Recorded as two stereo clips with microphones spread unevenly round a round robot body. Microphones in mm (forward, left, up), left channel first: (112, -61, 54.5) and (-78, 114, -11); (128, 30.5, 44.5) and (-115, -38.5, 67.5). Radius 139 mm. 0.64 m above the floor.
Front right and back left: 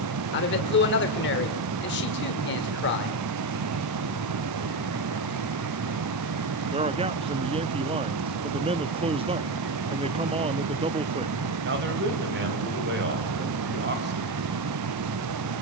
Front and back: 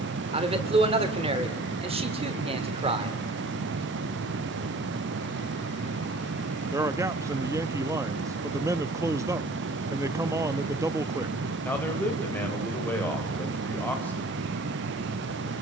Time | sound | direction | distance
0.3 | a man speaking | 95° right | 3 m
6.7 | a man speaking | 120° left | 0.6 m
11.6 | a man speaking | 100° left | 3.5 m